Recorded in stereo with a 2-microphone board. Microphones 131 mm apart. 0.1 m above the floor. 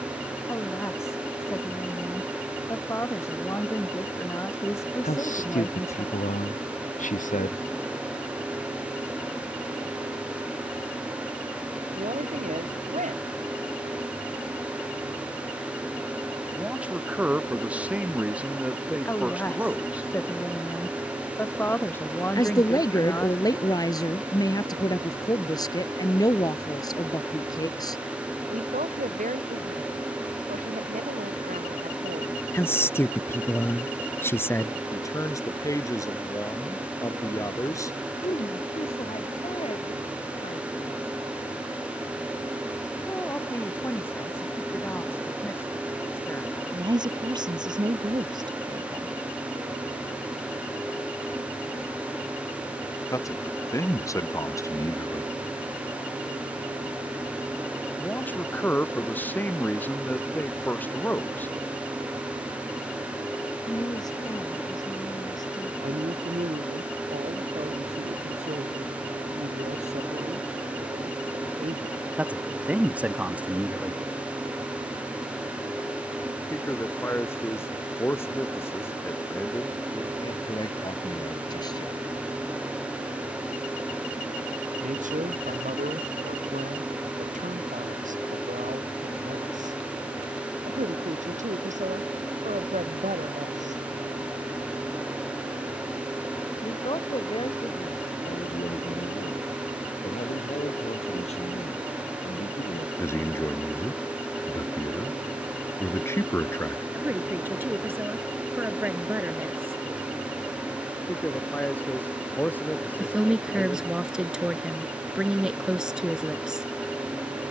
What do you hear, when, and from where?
0.5 s a woman speaking: 20° left (ahead or behind)
5.0 s a man speaking: 75° left (ahead or behind)
11.9 s a woman speaking: 70° right (ahead or behind)
16.5 s a man speaking: 10° right (ahead or behind)
19.1 s a woman speaking: 15° left (ahead or behind)
22.4 s a woman speaking: 30° left (ahead or behind)
28.5 s a woman speaking: 80° right
32.5 s a man speaking: 20° left (ahead or behind)
34.9 s a man speaking: 25° left (ahead or behind)
38.2 s a woman speaking: 50° left (ahead or behind)
43.1 s a woman speaking: 15° left (ahead or behind)
46.7 s a woman speaking: 35° right (ahead or behind)
53.1 s a man speaking: 25° left (ahead or behind)
58.0 s a man speaking: 15° left (ahead or behind)
63.7 s a woman speaking: 30° left (ahead or behind)
65.8 s a man speaking: 60° right (ahead or behind)
72.2 s a man speaking: 10° right (ahead or behind)
76.5 s a man speaking: 20° left (ahead or behind)
80.2 s a man speaking: 35° left (ahead or behind)
84.8 s a man speaking: 75° right (ahead or behind)
90.7 s a woman speaking: 70° right (ahead or behind)
96.6 s a woman speaking: 40° left (ahead or behind)
98.2 s a man speaking: 60° left (ahead or behind)
103.0 s a man speaking: 20° left (ahead or behind)
106.9 s a woman speaking: 15° right (ahead or behind)
111.1 s a man speaking: 15° left (ahead or behind)
113.0 s a woman speaking: 5° right (ahead or behind)